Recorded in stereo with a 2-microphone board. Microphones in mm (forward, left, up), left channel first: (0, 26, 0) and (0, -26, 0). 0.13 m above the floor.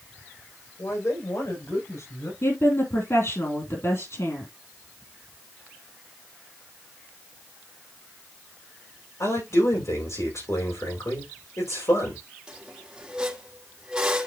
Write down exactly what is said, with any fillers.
Why, they won it, goodness me. He'd been the professional with the best chant. I like doing things, he explained frankly. It's fun.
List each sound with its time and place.
0.8 s a man speaking: 75° left (ahead or behind), 5.5 m
2.4 s a woman speaking: 60° left (ahead or behind), 3.5 m
9.2 s a man speaking: 80° left, 7.5 m
12.5 s a squeak: 20° right (ahead or behind), 2.5 m